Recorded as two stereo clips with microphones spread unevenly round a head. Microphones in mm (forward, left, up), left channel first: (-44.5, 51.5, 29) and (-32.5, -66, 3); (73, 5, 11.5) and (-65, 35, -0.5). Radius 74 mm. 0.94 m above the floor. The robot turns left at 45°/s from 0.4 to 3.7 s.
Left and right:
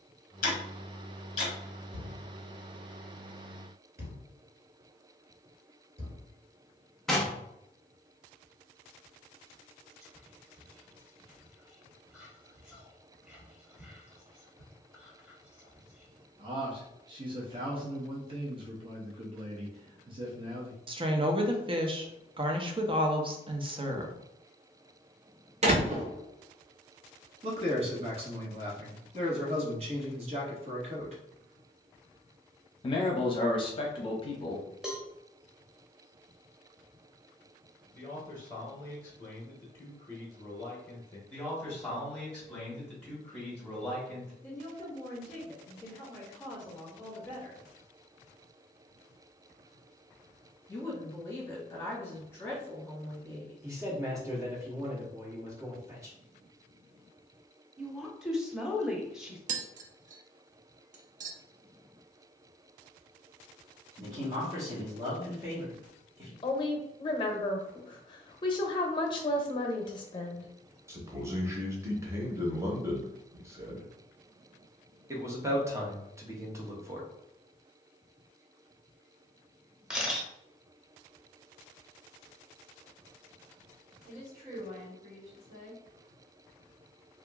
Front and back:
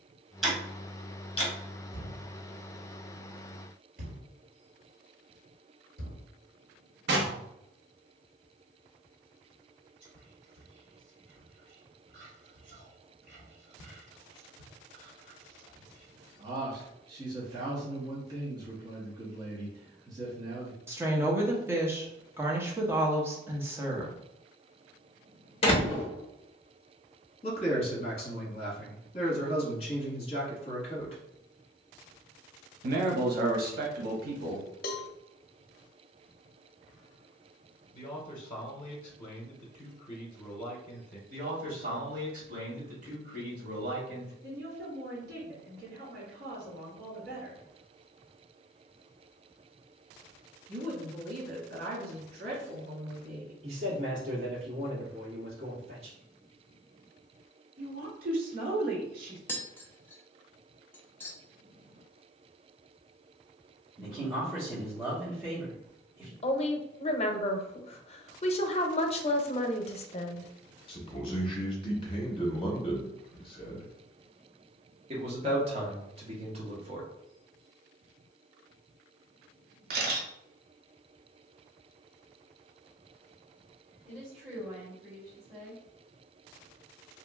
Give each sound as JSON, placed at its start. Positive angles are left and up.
{"t": 0.4, "sound": "ticking", "azimuth_deg": 80, "distance_m": 1.1}
{"t": 1.9, "sound": "a thud", "azimuth_deg": -75, "distance_m": 2.0}
{"t": 7.1, "sound": "knocking", "azimuth_deg": -175, "distance_m": 1.0}
{"t": 10.0, "sound": "whispering", "azimuth_deg": -165, "distance_m": 1.8}
{"t": 16.4, "sound": "a man speaking", "azimuth_deg": -125, "distance_m": 0.8}
{"t": 20.9, "sound": "a woman speaking", "azimuth_deg": -120, "distance_m": 0.7}
{"t": 25.6, "sound": "a door slam", "azimuth_deg": -70, "distance_m": 0.8}
{"t": 27.4, "sound": "a man speaking", "azimuth_deg": -65, "distance_m": 1.3}
{"t": 32.8, "sound": "a man speaking", "azimuth_deg": 150, "distance_m": 0.8}
{"t": 34.8, "sound": "a cowbell", "azimuth_deg": -10, "distance_m": 0.6}
{"t": 37.9, "sound": "a man speaking", "azimuth_deg": 20, "distance_m": 0.7}
{"t": 41.3, "sound": "a man speaking", "azimuth_deg": 180, "distance_m": 1.7}
{"t": 44.4, "sound": "a woman speaking", "azimuth_deg": 170, "distance_m": 1.7}
{"t": 50.7, "sound": "a woman speaking", "azimuth_deg": 170, "distance_m": 2.0}
{"t": 53.6, "sound": "a man speaking", "azimuth_deg": -145, "distance_m": 1.8}
{"t": 57.8, "sound": "a woman speaking", "azimuth_deg": -165, "distance_m": 1.1}
{"t": 59.5, "sound": "tapping", "azimuth_deg": -90, "distance_m": 0.5}
{"t": 64.0, "sound": "a man speaking", "azimuth_deg": -115, "distance_m": 1.2}
{"t": 66.4, "sound": "a woman speaking", "azimuth_deg": 35, "distance_m": 0.6}
{"t": 70.9, "sound": "a man speaking", "azimuth_deg": -55, "distance_m": 1.0}
{"t": 75.1, "sound": "a man speaking", "azimuth_deg": -145, "distance_m": 1.1}
{"t": 79.9, "sound": "a camera shutter", "azimuth_deg": 180, "distance_m": 0.9}
{"t": 84.0, "sound": "a woman speaking", "azimuth_deg": -110, "distance_m": 1.6}